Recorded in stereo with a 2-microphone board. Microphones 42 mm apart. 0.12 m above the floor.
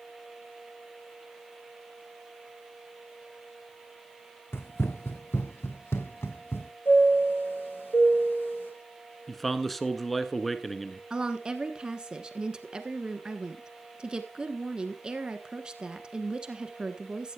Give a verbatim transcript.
He found the soldier life awakening in me. Along every passage and into every room I went, to give good warning ere I approached that in which I had heard the voices.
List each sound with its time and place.
4.5 s running footsteps: 70° left (ahead or behind), 0.7 m; by 6.7 s 80° left, 1.8 m
6.8 s a chime: 55° left (ahead or behind), 8 m
9.3 s a man speaking: 5° left (ahead or behind), 1.1 m
11.1 s a woman speaking: 20° right (ahead or behind), 1.3 m